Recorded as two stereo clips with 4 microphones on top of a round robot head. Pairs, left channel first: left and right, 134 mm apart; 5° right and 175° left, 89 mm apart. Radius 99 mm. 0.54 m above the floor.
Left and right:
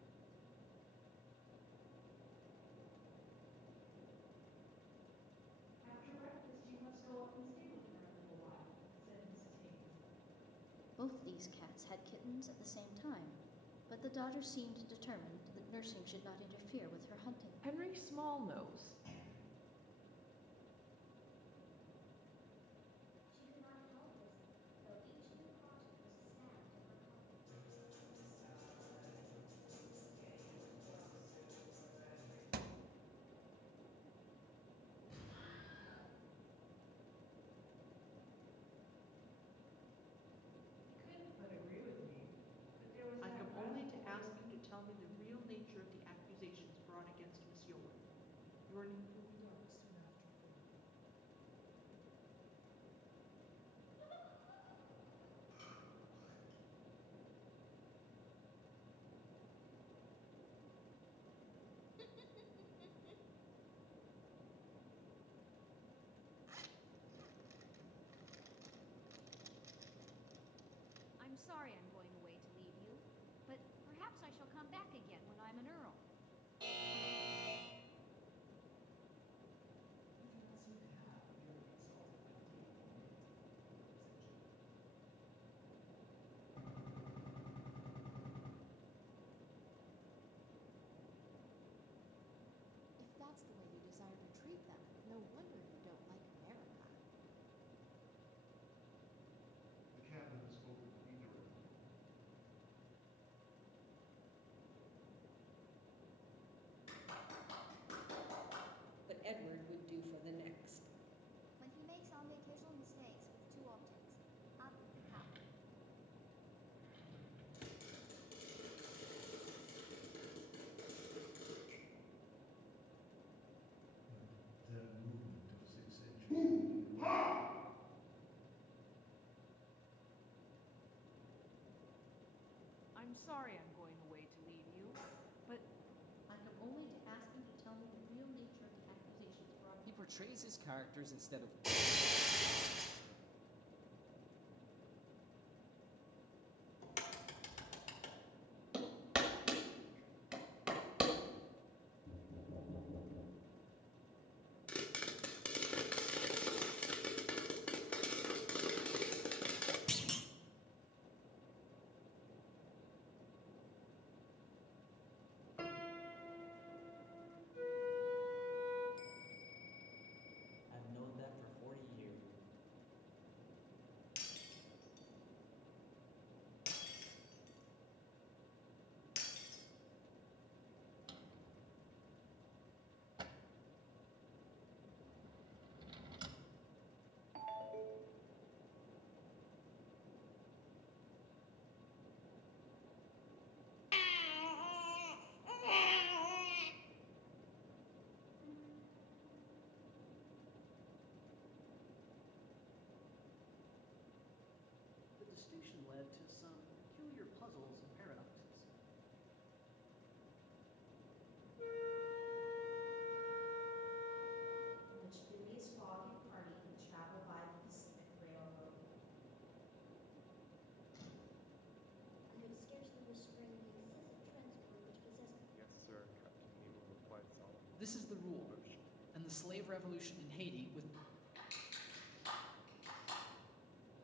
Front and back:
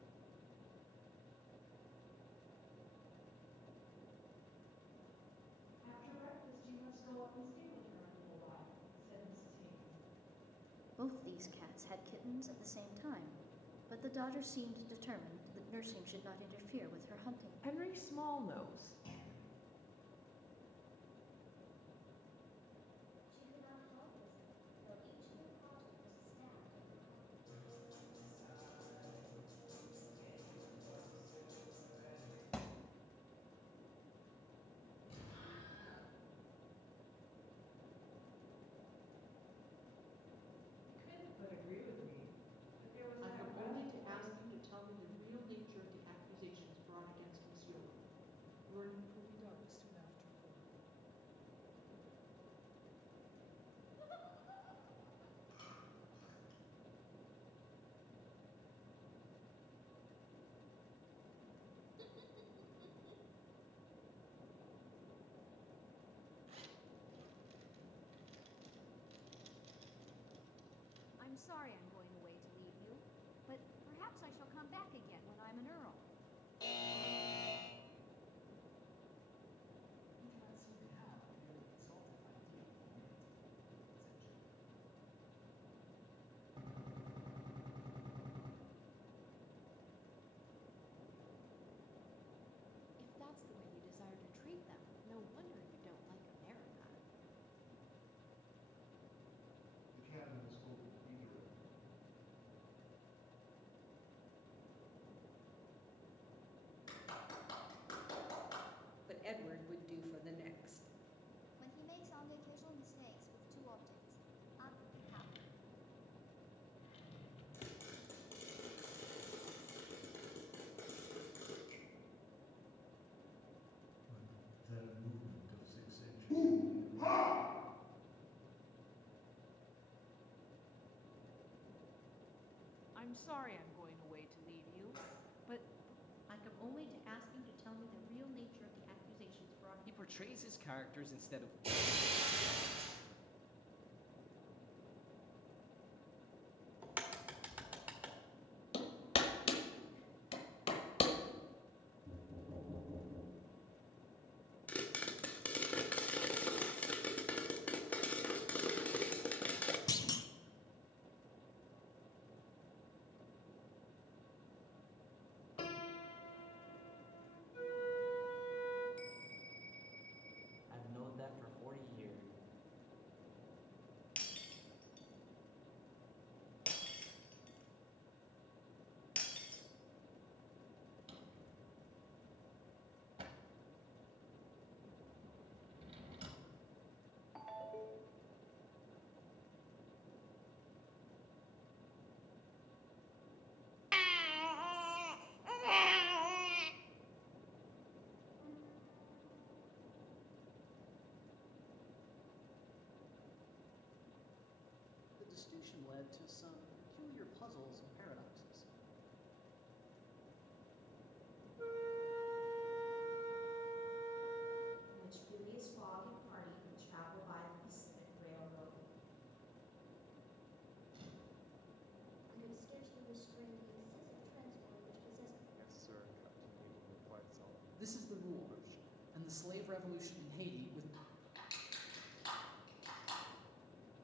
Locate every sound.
5.8 s a woman speaking: 10° left, 6 m
11.0 s a woman speaking: 135° left, 1.1 m
17.6 s a woman speaking: 25° right, 0.7 m
19.1 s a clunk: 15° left, 3.5 m
23.3 s a woman speaking: 10° left, 6.5 m
27.4 s a guitar: 35° left, 7 m
32.5 s a thud: 85° right, 0.5 m
35.1 s an explosion: straight ahead, 6 m
40.9 s a woman speaking: 5° right, 5.5 m
43.2 s a woman speaking: 170° left, 1.5 m
49.0 s a woman speaking: 90° left, 2.5 m
54.0 s laughter: 45° left, 3 m
55.5 s chewing: 25° left, 5 m
62.0 s laughter: 170° left, 1.6 m
66.5 s a zipper: 160° right, 0.6 m
71.2 s a woman speaking: 15° right, 0.7 m
76.6 s a buzzer: 40° right, 1.3 m
80.2 s a man speaking: 55° left, 5.5 m
86.6 s a gunshot: 140° left, 3 m
93.0 s a woman speaking: 70° right, 0.8 m
99.9 s a man speaking: 5° right, 6 m
106.9 s a clap: 35° left, 6.5 m
109.1 s a woman speaking: 100° right, 1.2 m
111.6 s a woman speaking: 30° right, 1.0 m
114.9 s a drawer: 10° right, 0.9 m
117.5 s a pop: 60° left, 3 m
121.7 s a finger snap: 40° left, 7 m
124.1 s a man speaking: 50° left, 5.5 m
126.3 s a shout: 15° left, 0.8 m
132.9 s a woman speaking: 40° left, 0.7 m
134.9 s keys jangling: 25° left, 3.5 m
136.3 s a woman speaking: 70° left, 1.2 m
139.9 s a man speaking: 70° right, 0.7 m
141.6 s breaking glass: straight behind, 2 m
146.8 s a crack: 105° left, 1.7 m
148.7 s hammering: 5° right, 1.2 m
152.1 s knocking: 115° left, 5 m
154.7 s a pop: 30° left, 1.1 m
159.9 s a clunk: 5° left, 0.7 m
165.6 s a piano: 10° left, 0.6 m
167.5 s a flute: straight ahead, 5.5 m
169.0 s a bell: 65° left, 0.7 m
170.7 s a man speaking: 105° left, 2 m
174.2 s breaking glass: 70° left, 1.8 m
181.1 s a drawer: 145° right, 0.7 m
187.3 s a ringtone: 100° right, 0.7 m
193.9 s a baby crying: 100° left, 0.8 m
198.4 s a piano: 30° left, 3 m
205.2 s a man speaking: 20° left, 1.2 m
211.6 s a flute: 120° left, 1.9 m
214.8 s a woman speaking: 25° left, 6.5 m
220.9 s a camera shutter: 155° left, 1.6 m
222.3 s a woman speaking: 140° left, 3 m
225.6 s a man speaking: 160° left, 0.9 m
227.8 s a man speaking: 175° left, 1.3 m
230.9 s crushing: 30° left, 7 m